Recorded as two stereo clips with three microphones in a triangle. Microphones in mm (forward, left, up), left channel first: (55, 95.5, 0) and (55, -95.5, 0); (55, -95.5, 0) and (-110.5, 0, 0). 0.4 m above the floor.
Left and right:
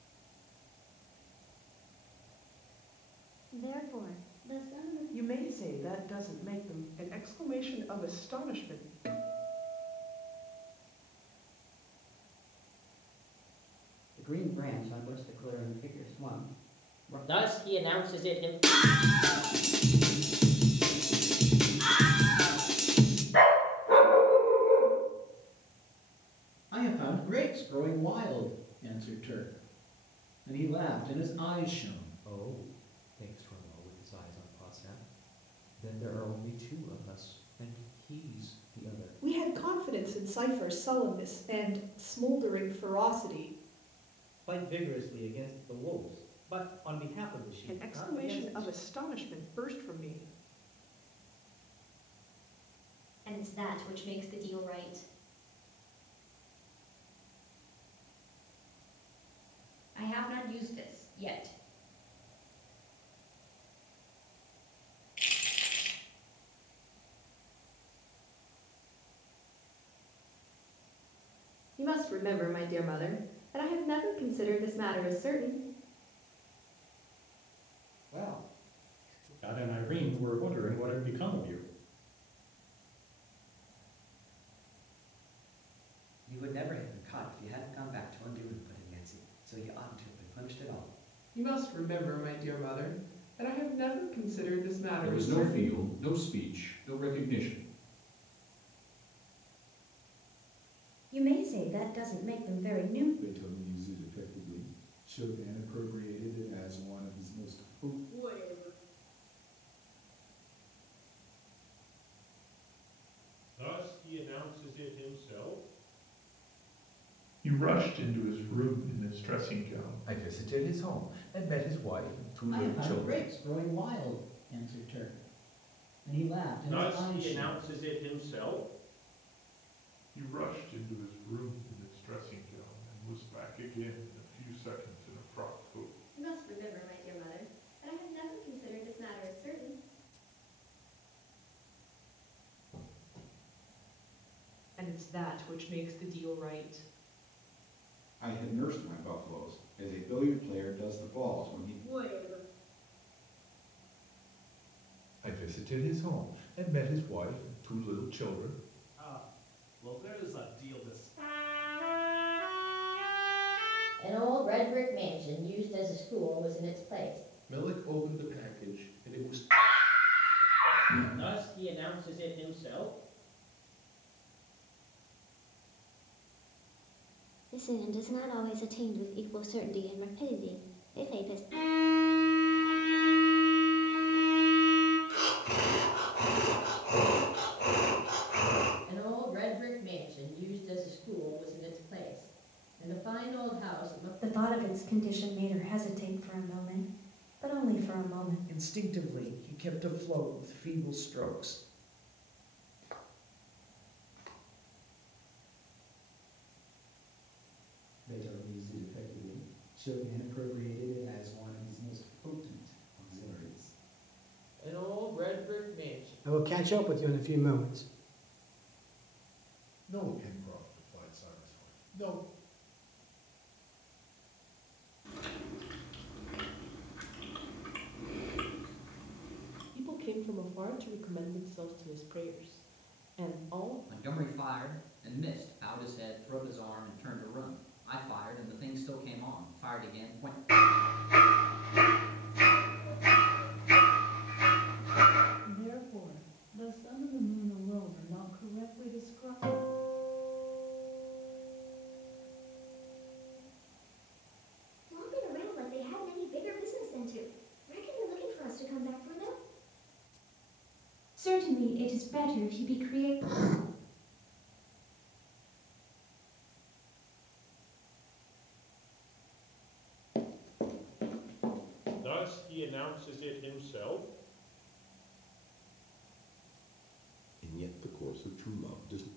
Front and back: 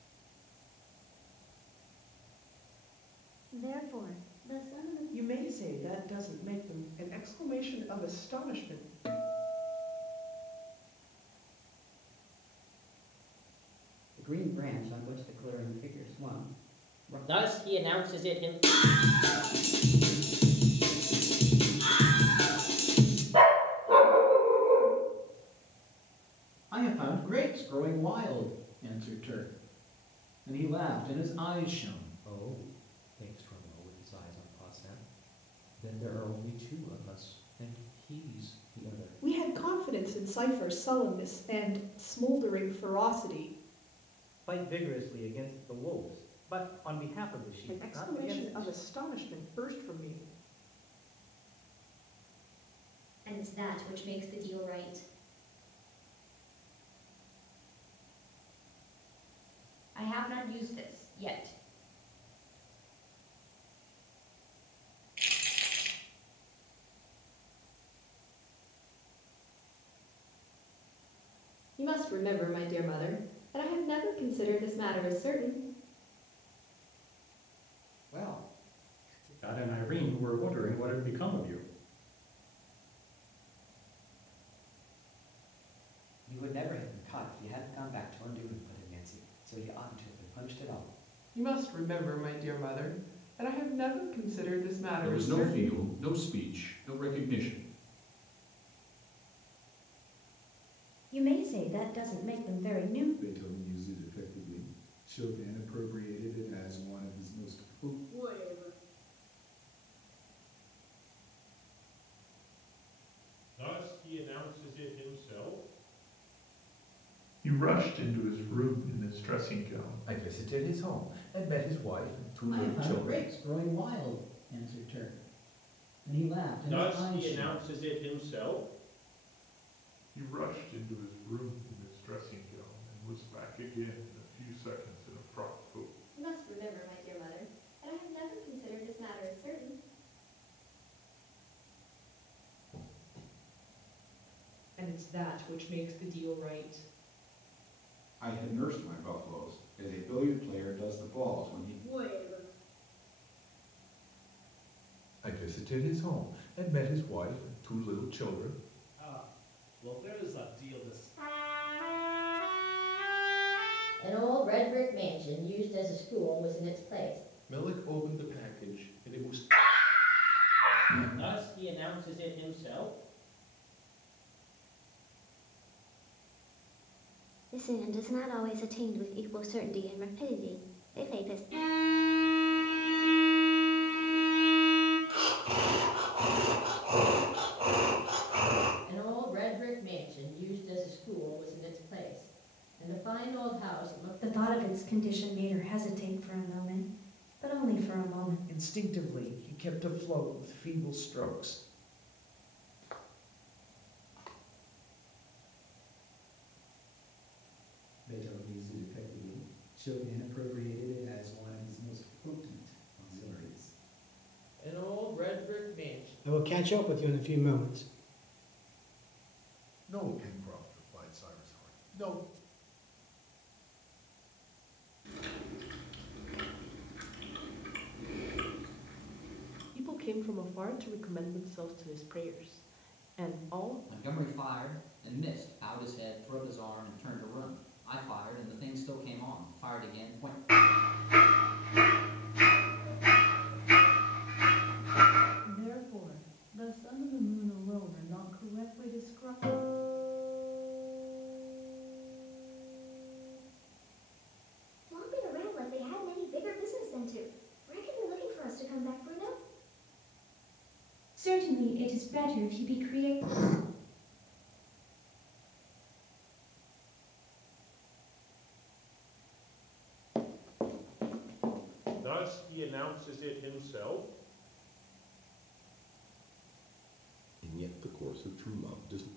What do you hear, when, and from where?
3.5 s a woman speaking: 115° left, 1.0 m; by 5.0 s 60° right, 1.4 m
5.1 s a woman speaking: 170° left, 1.6 m
7.0 s a woman speaking: 5° right, 1.8 m
9.1 s a guitar: 85° right, 0.7 m
14.2 s a man speaking: 125° left, 2.0 m
17.3 s a man speaking: 125° left, 1.2 m
18.6 s a scream: 5° right, 0.9 m
23.3 s a dog barking: 90° left, 2.5 m
26.7 s a man speaking: 70° left, 3 m
32.2 s a man speaking: 25° left, 1.2 m
39.2 s a woman speaking: 60° right, 1.3 m
44.5 s a man speaking: 105° right, 1.5 m
47.7 s a woman speaking: 10° left, 1.1 m
53.2 s a woman speaking: 140° left, 2.5 m
60.0 s a woman speaking: 50° left, 3 m
65.2 s keys jangling: 125° left, 0.9 m
71.8 s a woman speaking: 25° right, 1.3 m
78.1 s a woman speaking: 45° right, 2.5 m
79.4 s a man speaking: 50° right, 2 m
86.3 s a man speaking: 75° right, 2.0 m
91.3 s a woman speaking: 65° left, 2.5 m
95.0 s a man speaking: 60° left, 4 m
101.1 s a woman speaking: 70° right, 1.7 m
103.2 s a man speaking: 35° right, 2.5 m
108.1 s a woman speaking: 85° left, 2.0 m
113.6 s a man speaking: 70° right, 3.5 m
117.4 s a man speaking: 50° right, 2.5 m
120.1 s a man speaking: 25° left, 1.9 m
122.5 s a man speaking: 30° left, 4.5 m
126.7 s a man speaking: 20° left, 4.5 m
130.2 s a man speaking: 40° left, 3 m
136.2 s a woman speaking: 85° left, 3 m
142.7 s a squeak: 20° left, 3 m
144.8 s a woman speaking: 175° left, 1.9 m
148.2 s a man speaking: 55° left, 3.5 m
151.8 s a woman speaking: straight ahead, 4 m
155.2 s a man speaking: 70° right, 1.5 m
159.0 s a man speaking: 10° left, 3 m
161.2 s a trumpet: 40° right, 2.5 m
164.0 s a woman speaking: 15° right, 2.5 m
167.5 s a man speaking: 65° right, 1.5 m
169.5 s a scream: 15° right, 3 m
171.2 s a man speaking: 20° left, 4.5 m
177.5 s a woman speaking: 50° left, 0.9 m
181.5 s a violin: 90° left, 2.5 m
185.1 s breathing: 95° left, 1.5 m
188.8 s a woman speaking: 60° right, 2.5 m
194.2 s a woman speaking: 20° right, 2.5 m
198.5 s a woman speaking: 70° right, 1.5 m
202.8 s footsteps: 50° right, 1.6 m; by 204.4 s 100° right, 1.5 m
208.1 s a man speaking: 25° right, 2.5 m
214.6 s a woman speaking: 35° right, 1.4 m
216.2 s a man speaking: 30° right, 1.0 m
219.9 s a man speaking: 65° left, 1.7 m
225.1 s chewing: 160° left, 2 m
229.8 s a woman speaking: 125° right, 1.2 m
233.9 s a man speaking: 85° right, 2.5 m
240.5 s hammering: 55° left, 4 m
245.4 s a woman speaking: 50° left, 2.5 m
249.4 s a guitar: 20° right, 3.5 m
254.9 s a woman speaking: 50° left, 4.5 m
261.2 s a woman speaking: straight behind, 2.5 m
263.2 s writing: 80° right, 0.9 m
270.1 s running footsteps: 65° left, 0.7 m; by 271.9 s 75° left, 2 m
272.0 s a man speaking: 95° left, 1.2 m
277.4 s a man speaking: 115° left, 0.9 m